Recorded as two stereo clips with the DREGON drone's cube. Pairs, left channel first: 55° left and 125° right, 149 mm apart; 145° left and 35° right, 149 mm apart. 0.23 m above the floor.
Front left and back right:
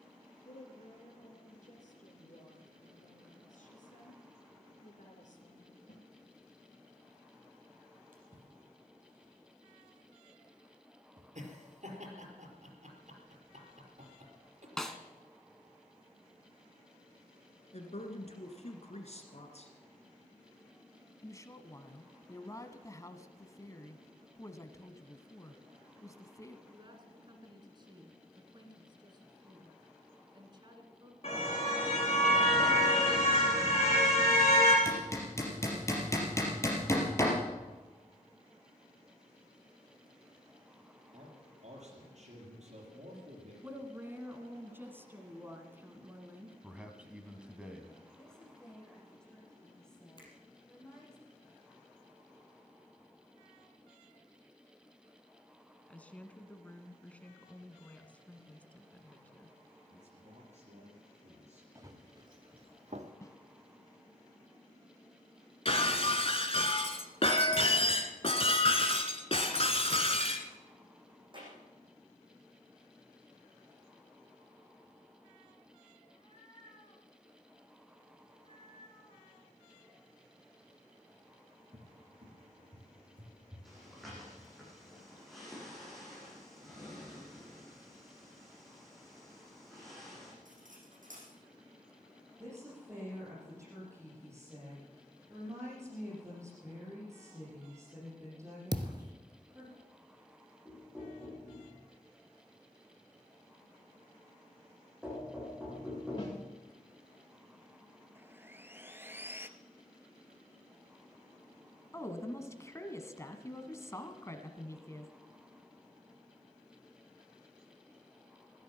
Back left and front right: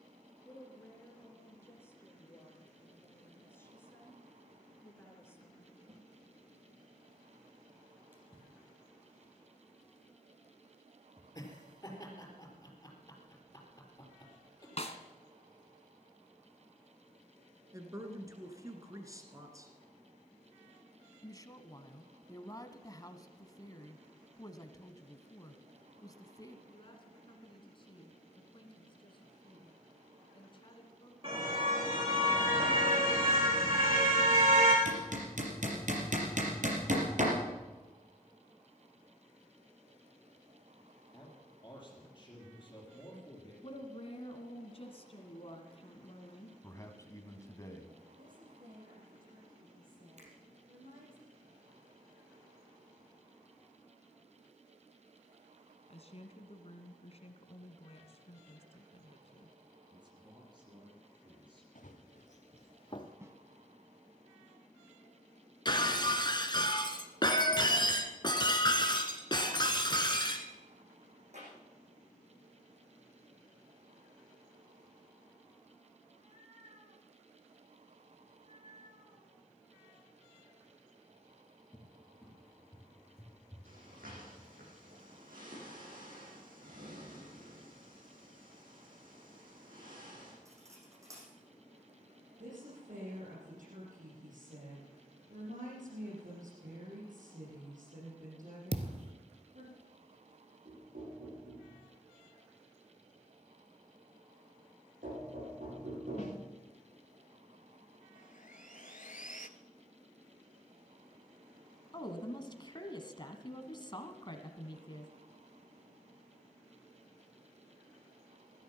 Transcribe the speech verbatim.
and burned into a few grease spots. In a short while, they arrived at the house of the fairy, who, as I told you before, was the fairy who asked for company to tea, acquaintance Josephine, and chatted Arslan showed himself more forgiving. What a rare old jester you are, Count Merlin. Perhaps even today. As she entered the room, Grushenka only glanced for an instant at Victor. His thoughts like his. This affair of the turkey, he said, reminds me of those buried cities that have been dug out. Oh, the most curious stuff you ever saw, cried Epimetheus.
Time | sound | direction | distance
0.5 | a woman speaking | 75° left | 3.5 m
5.9 | a snare drum | 25° left | 4.5 m
8.1 | a splash | 110° right | 5 m
11.3 | laughter | 150° right | 4.5 m
14.8 | a snare drum | 140° left | 1.3 m
17.7 | a woman speaking | 30° left | 2 m
21.2 | a woman speaking | 105° left | 1.1 m
26.7 | a woman speaking | 175° right | 2.5 m
31.2 | a car horn | 10° left | 6 m
34.9 | hammering | 15° right | 4 m
41.1 | a man speaking | 145° right | 4.5 m
43.6 | a woman speaking | 165° left | 2 m
46.6 | a man speaking | 160° left | 1.5 m
48.2 | a woman speaking | 30° right | 8.5 m
50.2 | a finger snap | 5° right | 3.5 m
55.9 | a woman speaking | 135° left | 1.6 m
59.9 | a man speaking | 90° right | 5.5 m
61.8 | running footsteps | 170° left | 3 m
63.2 | a snare drum | 15° left | 1.3 m
65.7 | breaking glass | 95° left | 1.5 m
71.3 | a clap | 70° right | 9.5 m
76.1 | a cat meowing | 5° left | 5 m
81.7 | a cupboard door | 120° right | 4 m
83.7 | breathing | 35° right | 7.5 m
90.5 | cutlery clinking | 105° right | 5.5 m
92.4 | a woman speaking | 55° right | 7 m
98.7 | a thud | 70° right | 1.0 m
100.7 | knocking | 40° right | 7.5 m
106.2 | a snare drum | 110° left | 3.5 m
108.2 | sawing | 160° left | 0.8 m
111.9 | a woman speaking | 115° left | 1.4 m